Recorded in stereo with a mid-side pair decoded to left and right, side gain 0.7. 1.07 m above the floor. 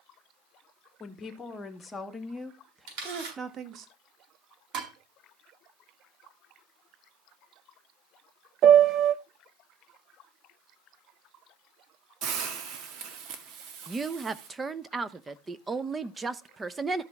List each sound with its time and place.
1.0 s a woman speaking: 30° left, 2 m; by 3.9 s 45° right, 1.5 m
2.9 s a camera shutter: 65° right, 6.5 m
4.7 s dishes clattering: 40° right, 1.9 m
8.6 s a piano: 50° right, 0.7 m
12.2 s a hiss: 55° right, 1.9 m
13.9 s a woman speaking: 20° right, 0.8 m